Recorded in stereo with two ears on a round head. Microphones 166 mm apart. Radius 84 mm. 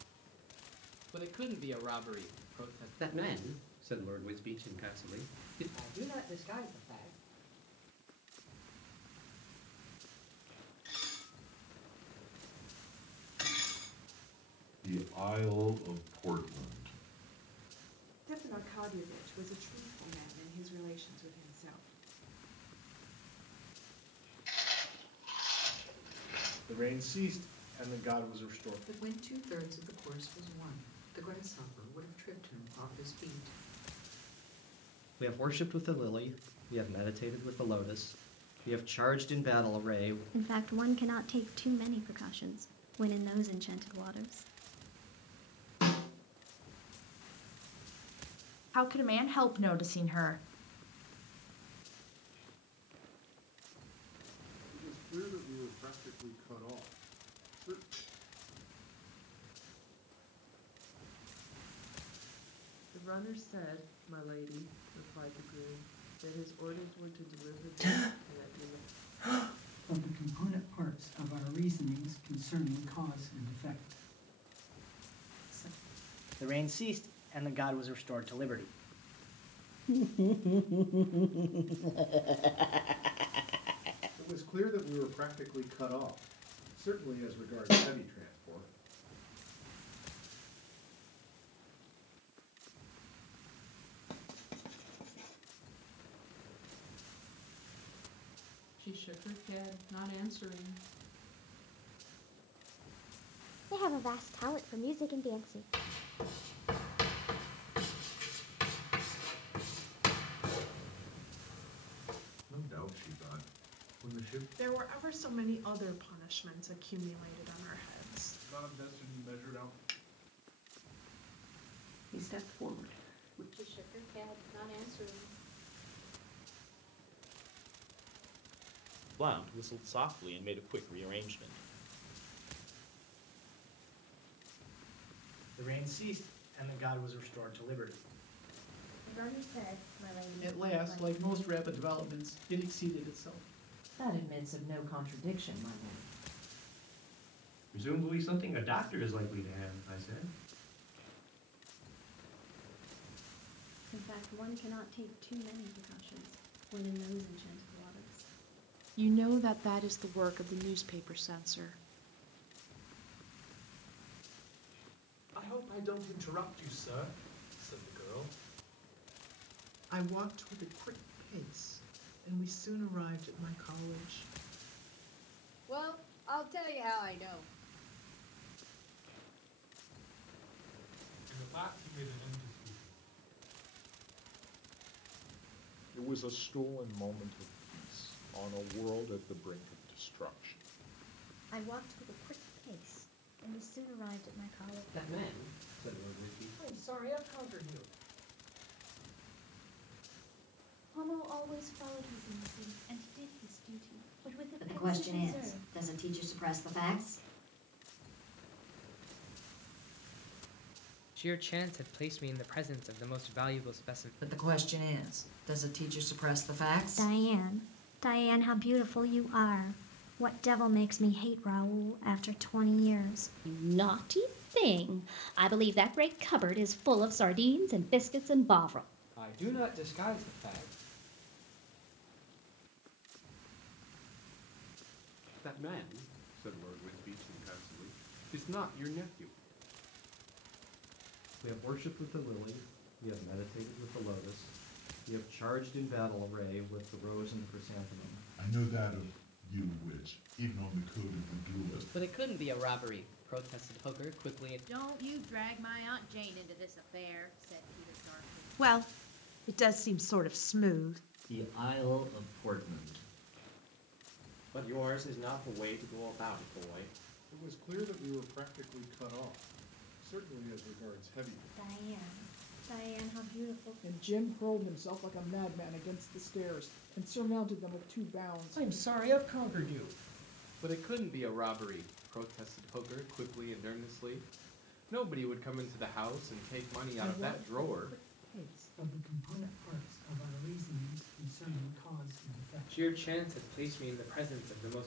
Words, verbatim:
But it couldn't be a robbery protest. That man, said Lord Wisbeach impassively. It... I do not disguise the fact. The Isle of Portland. Stefan Arkadyevich was a truthful man in his relations with himself. The rain ceased, and the god was restored. But when two-thirds of the course was won, the grasshopper would have tripped him off his feet. We have worshipped with the lily, we have meditated with the lotus, we have charged in battle array. In fact, one cannot take too many precautions when in those enchanted waters. How could a man help noticing her? It was clear that we were practically cut off. But the runner said, my lady, replied the groom, that his orders were to deliver them and that you of the component parts of our reasonings concerning cause and effect. The rain ceased, and the god was restored to liberty. It was clear that we were practically cut off, certainly as regards heavy transport. She shook her head, not answering. They have a vast talent for music and dancing. No doubt, she thought. When the ship... There were ever so many other punishments accumulated on our heads. God of Destiny measured out. He stepped forward. She shook her head, not answering. Blount whistled softly and made a quick rearrangement. The rain ceased, and the god was restored to liberty. The runner said, my lady... At last, like most rapid developments, it exceeded itself. That admits of no contradiction, my lord. Presumably something a doctor is likely to have, I said. In fact, one cannot take too many precautions when in those enchanted waters. You know that that is the work of the newspaper censor. I hope I don't interrupt you, sir, said the girl. I walked with a quick pace, and we soon arrived at my college. Well, I'll tell you how I know. And at last he made an end to speaking. It was a stolen moment of peace on a world at the brink of destruction. I walked with a quick pace, and we soon arrived at my college. That man, said Lord Wisbeach. I'm sorry I've conquered you. Homo always followed his instinct and did his duty, but with the, but the question is, reserve. Does a teacher suppress the facts? Sheer chance had placed me in the presence of the most valuable specimen. But the question is, does a teacher suppress the facts? Diane, Diane, how beautiful you are. What devil makes me hate Raoul after twenty years? You naughty thing. I believe that great cupboard is full of sardines and biscuits and Bovril. I do not disguise the fact. That man, said Lord Wisbeach impassively, is not your nephew. We have worshipped with the lily, we have meditated with the lotus, we have charged in battle array with the rose and the chrysanthemum. I know that of you, witch, even on the code of the duelist. But it couldn't be a robbery, protested Hooker quickly. Don't you drag my Aunt Jane into this affair, said Peter darkly. Well, it does seem sort of smooth. The Isle of Portland. But yours is not the way to go about it, boy. It was clear that we were practically cut off, certainly as regards heavy. Diane, Diane, how beautiful. And Jim hurled himself like a madman against the stairs and surmounted them with two bounds. I'm sorry I've conquered you. But it couldn't be a robbery, protested Hooker quickly and earnestly. Nobody would come into the house and take money out I of that drawer. Pace of the component parts of our reasonings concerning cause and effect. Sheer chance had placed me in the presence of the most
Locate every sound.
1.1 s a man speaking: 25° right (ahead or behind), 1.2 m
3.0 s a man speaking: 45° right (ahead or behind), 1.1 m
5.7 s a man speaking: 5° left (ahead or behind), 2.5 m
10.8 s dishes clattering: 80° left, 4 m
14.8 s a man speaking: 5° right (ahead or behind), 3.5 m
18.3 s a woman speaking: 65° right (ahead or behind), 0.9 m
24.5 s chewing: 45° left (ahead or behind), 2.5 m
26.7 s a man speaking: 25° right (ahead or behind), 1.9 m
28.9 s a woman speaking: 85° left, 3 m
35.2 s a man speaking: 65° left (ahead or behind), 1.0 m
40.3 s a woman speaking: 75° right (ahead or behind), 0.6 m
45.8 s a snare drum: 80° left, 2.5 m
48.7 s a woman speaking: 85° left, 0.8 m
54.7 s a man speaking: 15° right (ahead or behind), 2.5 m
57.9 s cutlery clinking: 70° left (ahead or behind), 2 m
62.9 s a woman speaking: 65° left (ahead or behind), 1.3 m
67.8 s a gasp: 15° left (ahead or behind), 2.5 m
69.9 s a man speaking: 60° left (ahead or behind), 3.5 m
76.4 s a man speaking: 5° left (ahead or behind), 0.7 m
79.9 s laughter: 35° left (ahead or behind), 0.8 m
84.2 s a man speaking: 70° left (ahead or behind), 2 m
87.7 s a snare drum: 40° left (ahead or behind), 1.8 m
94.1 s writing: 30° left (ahead or behind), 1.1 m
98.8 s a woman speaking: 25° left (ahead or behind), 2.5 m
103.7 s a woman speaking: 20° left (ahead or behind), 0.5 m
105.7 s writing: 45° left (ahead or behind), 3.5 m
112.5 s a man speaking: 15° left (ahead or behind), 3 m
114.6 s a woman speaking: 70° right (ahead or behind), 1.2 m
118.5 s a man speaking: 5° right (ahead or behind), 2.5 m
119.9 s a finger snap: 20° left (ahead or behind), 0.7 m
122.1 s a woman speaking: 5° right (ahead or behind), 3 m
123.5 s a woman speaking: centre (ahead or behind), 3.5 m
129.2 s a man speaking: 35° right (ahead or behind), 0.7 m
135.6 s a man speaking: 65° left (ahead or behind), 3 m
139.1 s a woman speaking: 65° left (ahead or behind), 2.5 m
140.4 s a man speaking: 75° left (ahead or behind), 2 m
144.0 s a woman speaking: 15° right (ahead or behind), 1.7 m
147.7 s a man speaking: 75° left (ahead or behind), 4 m
153.9 s a woman speaking: 70° left (ahead or behind), 2.5 m
159.0 s a woman speaking: 65° right (ahead or behind), 0.5 m
165.3 s a man speaking: 80° left, 3.5 m
169.9 s a woman speaking: 65° right (ahead or behind), 1.3 m
175.7 s a woman speaking: 20° left (ahead or behind), 1.2 m
181.3 s a man speaking: 80° left, 4.5 m
185.9 s a man speaking: 25° left (ahead or behind), 0.8 m
191.5 s a woman speaking: 20° left (ahead or behind), 1.0 m
194.9 s a man speaking: 45° left (ahead or behind), 2 m
196.6 s a man speaking: 10° left (ahead or behind), 3 m
200.9 s a woman speaking: 5° right (ahead or behind), 1.9 m
204.6 s a woman speaking: 55° left (ahead or behind), 3.5 m
211.2 s a man speaking: 50° left (ahead or behind), 0.5 m
214.2 s a woman speaking: 65° right (ahead or behind), 1.4 m
217.0 s a woman speaking: 75° left (ahead or behind), 0.7 m
223.4 s a woman speaking: 30° right (ahead or behind), 0.5 m
229.2 s a man speaking: 25° left (ahead or behind), 1.6 m
235.4 s a man speaking: 10° left (ahead or behind), 1.3 m
241.4 s a man speaking: 80° left, 1.0 m
248.4 s a man speaking: 30° left (ahead or behind), 3.5 m
251.9 s a man speaking: 30° left (ahead or behind), 0.9 m
254.7 s a woman speaking: 70° right (ahead or behind), 0.7 m
258.6 s a woman speaking: 80° left, 0.5 m
261.3 s a man speaking: 70° left (ahead or behind), 2 m
264.5 s a man speaking: 25° left (ahead or behind), 3 m
267.3 s a man speaking: 25° right (ahead or behind), 1.5 m
271.6 s a woman speaking: 65° left (ahead or behind), 3 m
273.8 s a woman speaking: 35° left (ahead or behind), 0.6 m
278.6 s a man speaking: 45° right (ahead or behind), 0.9 m
280.6 s a man speaking: 15° right (ahead or behind), 1.2 m
287.0 s a woman speaking: 5° left (ahead or behind), 0.9 m
288.8 s a man speaking: 15° left (ahead or behind), 3 m
292.7 s a man speaking: 50° left (ahead or behind), 2.5 m